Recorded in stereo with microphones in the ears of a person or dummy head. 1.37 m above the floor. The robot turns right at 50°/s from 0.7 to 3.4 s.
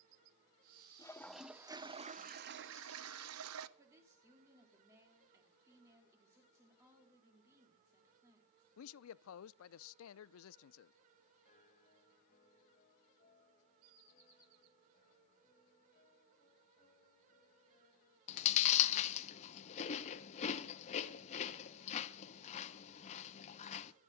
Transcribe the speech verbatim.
For this union of the male and female exists in all living beings and plants. We shall be opposed by the standard resistances.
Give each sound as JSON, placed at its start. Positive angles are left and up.
{"t": 1.0, "sound": "a toilet flushing", "azimuth_deg": 165, "distance_m": 0.8}
{"t": 3.8, "sound": "a woman speaking", "side_deg": -10, "distance_m": 4.0}
{"t": 8.8, "sound": "a man speaking", "side_deg": 70, "distance_m": 0.5}
{"t": 11.4, "sound": "a piano", "side_deg": 45, "distance_m": 3.0}
{"t": 18.3, "sound": "chewing", "side_deg": 40, "distance_m": 0.9}